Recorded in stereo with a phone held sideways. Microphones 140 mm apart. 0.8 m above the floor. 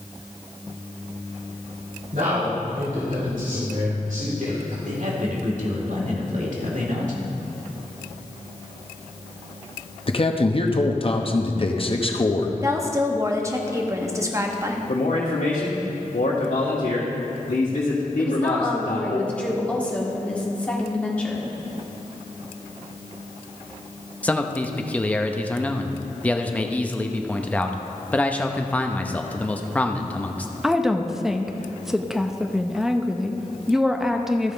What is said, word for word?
Now, independence is America's secret. They have been a good deal of London of late, have they not? The captain here told Thompson to take six corps. Thou still wore the checked apron as described by. For more information, or to volunteer, please visit the. It was not long before he withdrew also from this second venture. Some of these peculiarities are known. The others may easily be pointed out, but I shall confine myself to the most prominent amongst them. I don't think, said Catherine angrily, you are acting a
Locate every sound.
2.1 s a man speaking: 65° right (ahead or behind), 2.5 m; by 4.8 s 75° right (ahead or behind), 3.5 m
4.8 s a man speaking: 65° right (ahead or behind), 2.5 m
10.1 s a man speaking: 40° left (ahead or behind), 0.9 m
12.6 s a woman speaking: 20° right (ahead or behind), 1.1 m
14.9 s a man speaking: 65° left (ahead or behind), 1.4 m
18.2 s a woman speaking: 10° left (ahead or behind), 2.0 m
24.2 s a man speaking: 10° left (ahead or behind), 0.7 m
30.6 s a woman speaking: 5° right (ahead or behind), 0.7 m